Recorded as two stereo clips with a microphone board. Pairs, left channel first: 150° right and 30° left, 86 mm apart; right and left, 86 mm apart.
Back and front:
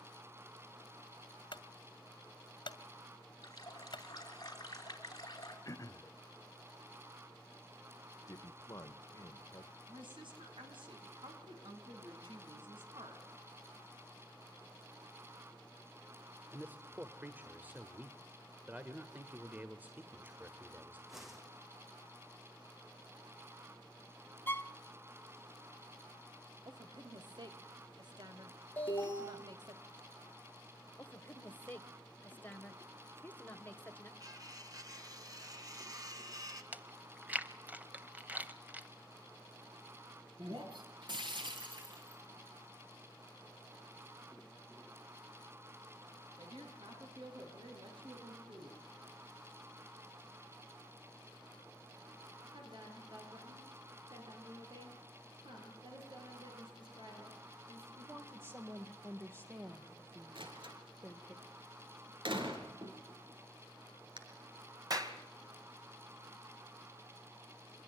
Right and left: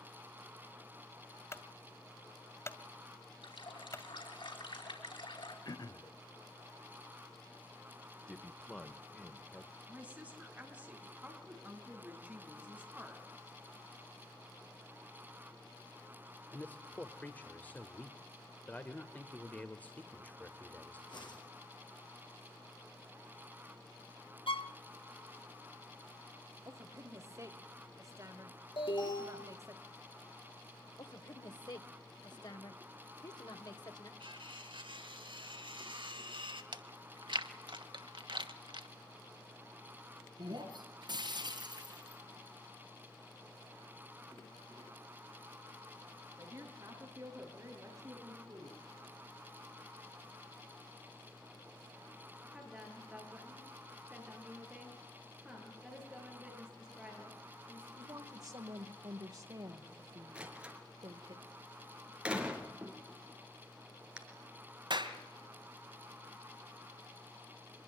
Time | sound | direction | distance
1.5 | a clunk | 140° right | 2 m
3.4 | a running tap | 105° right | 4.5 m
5.7 | throat clearing | 110° right | 0.8 m
8.3 | a man speaking | 165° right | 1.1 m
9.9 | a woman speaking | 15° left | 4.5 m
16.5 | a man speaking | 30° right | 1.6 m
21.1 | a whoosh | 60° right | 3.5 m
24.5 | a violin | 85° right | 1.1 m
26.6 | a woman speaking | 45° left | 2.5 m
28.8 | an alarm | 80° right | 7 m
31.0 | a woman speaking | 85° right | 2 m
34.2 | cutlery clinking | 75° left | 2 m
36.7 | chewing | 100° left | 1.3 m
40.4 | breaking glass | 60° left | 4.5 m
46.4 | a woman speaking | 35° left | 7.5 m
52.5 | a woman speaking | 10° left | 9 m
58.0 | a woman speaking | 80° left | 2 m
60.4 | a door slam | 15° left | 4 m
64.9 | a clap | 70° left | 3 m